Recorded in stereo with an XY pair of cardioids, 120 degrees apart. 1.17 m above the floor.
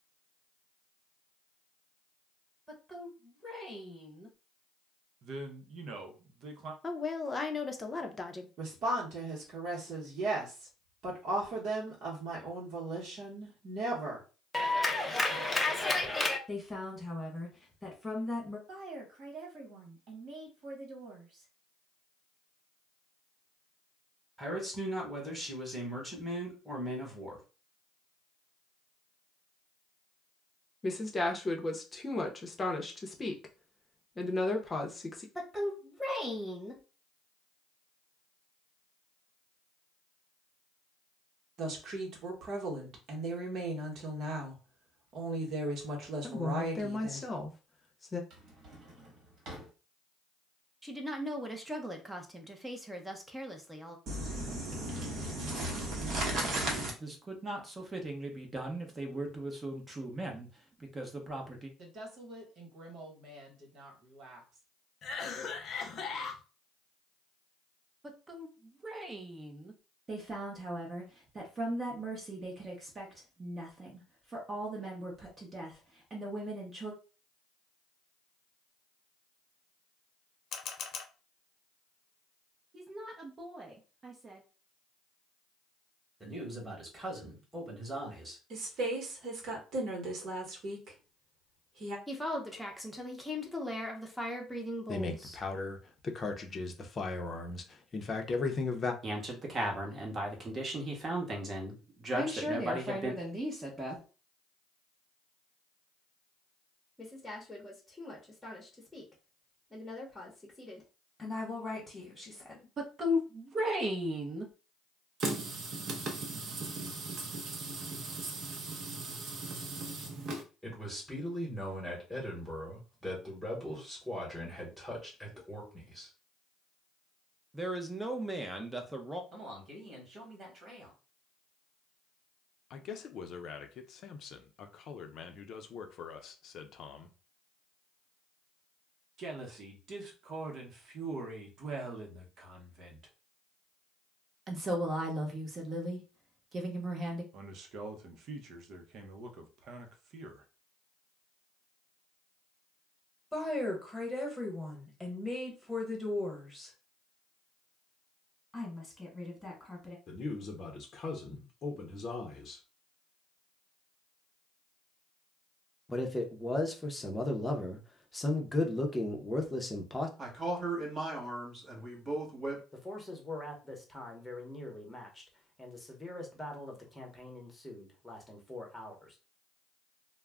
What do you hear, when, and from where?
2.7 s a woman speaking: 5° right, 1.2 m
5.2 s a man speaking: 65° right, 0.6 m
6.8 s a woman speaking: 15° left, 0.6 m
8.6 s a woman speaking: 60° right, 0.9 m
14.5 s a clap: 10° left, 0.6 m
16.5 s a woman speaking: 5° left, 1.3 m
18.7 s a woman speaking: 65° right, 1.3 m
24.4 s a man speaking: 15° right, 1.3 m
30.8 s a woman speaking: 20° left, 0.7 m
35.4 s a woman speaking: straight ahead, 1.2 m
41.6 s a woman speaking: 55° right, 1.0 m
46.2 s a woman speaking: 20° left, 0.8 m
48.3 s a drawer: 60° right, 1.4 m
50.8 s a woman speaking: 15° right, 0.6 m
54.1 s crumpling: 55° right, 0.9 m
57.0 s a man speaking: 25° right, 0.8 m
61.8 s a woman speaking: 60° right, 1.3 m
65.0 s a cough: 45° left, 0.8 m
68.0 s a woman speaking: 20° right, 0.6 m
70.1 s a woman speaking: 35° right, 0.8 m
80.5 s a camera shutter: 60° left, 0.5 m
82.7 s a woman speaking: 35° right, 0.7 m
86.2 s a man speaking: 15° right, 1.1 m
88.5 s a woman speaking: 60° right, 1.1 m
92.1 s a woman speaking: 5° right, 0.8 m
94.9 s a man speaking: 30° left, 0.6 m
99.0 s a man speaking: 35° right, 0.9 m
102.1 s a woman speaking: 25° right, 0.8 m
107.0 s a woman speaking: 10° left, 0.9 m
111.2 s a woman speaking: 10° left, 1.1 m
112.8 s a woman speaking: 40° right, 0.7 m
115.2 s a running tap: 55° right, 0.6 m
120.6 s a man speaking: straight ahead, 1.1 m
127.5 s a man speaking: 10° right, 0.6 m
129.3 s a man speaking: 50° right, 1.2 m
132.7 s a man speaking: 55° left, 0.5 m
139.2 s a man speaking: 55° right, 0.9 m
144.5 s a woman speaking: 35° right, 0.9 m
147.3 s a man speaking: 65° right, 0.6 m
153.3 s a woman speaking: straight ahead, 1.2 m
158.5 s a woman speaking: 5° left, 1.4 m
160.1 s a man speaking: 40° left, 0.6 m
165.9 s a man speaking: 10° left, 0.7 m
170.2 s a man speaking: 30° right, 1.1 m
172.7 s a man speaking: 5° left, 0.9 m